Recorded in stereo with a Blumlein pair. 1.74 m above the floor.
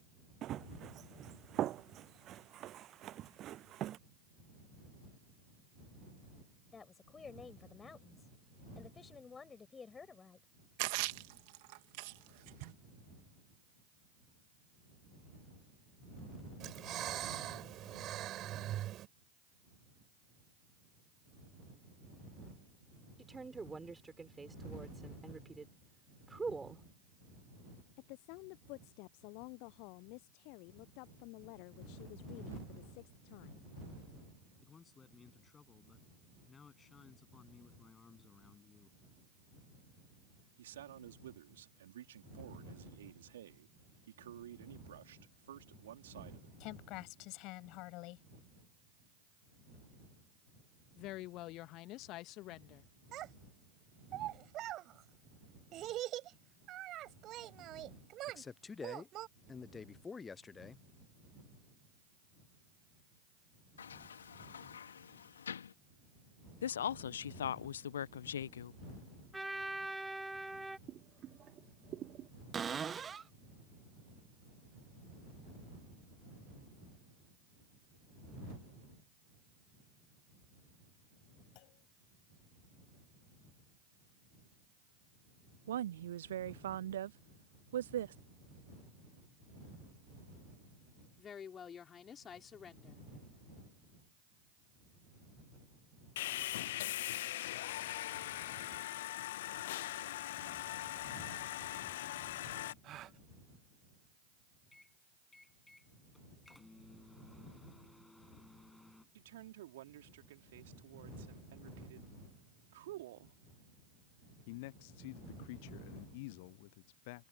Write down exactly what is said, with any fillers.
That was a queer name for the mountains, and the fisherman wondered if he had heard aright. She turned her wonder-stricken face towards him and repeated, "Cruel." At the sound of footsteps along the hall, Miss Terry looked up from the letter which she was reading for the sixth time. It once led me into trouble, but now it shines upon me with my arms around you. He sat on his withers, and reaching forward as he ate his hay, he curried and he brushed, first at one side of it. Kemp grasped his hand heartily. Very well, Your Highness, I surrender. Except today, and the day before yesterday. This also, she thought, was the work of Jegu. One he was very fond of was this. Very well, Your Highness, I surrender. She turned her wonder-stricken face towards him and repeated, "Cruel." He next seated the creature at an easel with its back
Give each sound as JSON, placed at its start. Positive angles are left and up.
{"t": 0.4, "sound": "running footsteps", "azimuth_deg": -30}
{"t": 6.7, "sound": "a woman speaking", "azimuth_deg": 20}
{"t": 10.8, "sound": "a splash", "azimuth_deg": -45}
{"t": 16.6, "sound": "breathing", "azimuth_deg": -30}
{"t": 23.2, "sound": "a woman speaking", "azimuth_deg": -10}
{"t": 28.0, "sound": "a woman speaking", "azimuth_deg": 45}
{"t": 34.6, "sound": "a man speaking", "azimuth_deg": 20}
{"t": 40.6, "sound": "a man speaking", "azimuth_deg": -60}
{"t": 46.6, "sound": "a woman speaking", "azimuth_deg": 40}
{"t": 51.0, "sound": "a woman speaking", "azimuth_deg": 40}
{"t": 53.1, "sound": "a child speaking", "azimuth_deg": -35}
{"t": 58.3, "sound": "a man speaking", "azimuth_deg": 15}
{"t": 63.8, "sound": "a sliding door", "azimuth_deg": 65}
{"t": 66.6, "sound": "a woman speaking", "azimuth_deg": 65}
{"t": 69.3, "sound": "a trumpet", "azimuth_deg": 0}
{"t": 70.9, "sound": "boiling", "azimuth_deg": -30}
{"t": 72.5, "sound": "a cupboard door", "azimuth_deg": -20}
{"t": 81.5, "sound": "a clunk", "azimuth_deg": 40}
{"t": 85.7, "sound": "a woman speaking", "azimuth_deg": -60}
{"t": 91.2, "sound": "a woman speaking", "azimuth_deg": 25}
{"t": 96.2, "sound": "sawing", "azimuth_deg": 55}
{"t": 102.8, "sound": "a gasp", "azimuth_deg": -30}
{"t": 104.7, "sound": "a microwave", "azimuth_deg": 10}
{"t": 109.2, "sound": "a woman speaking", "azimuth_deg": -55}
{"t": 114.5, "sound": "a man speaking", "azimuth_deg": 50}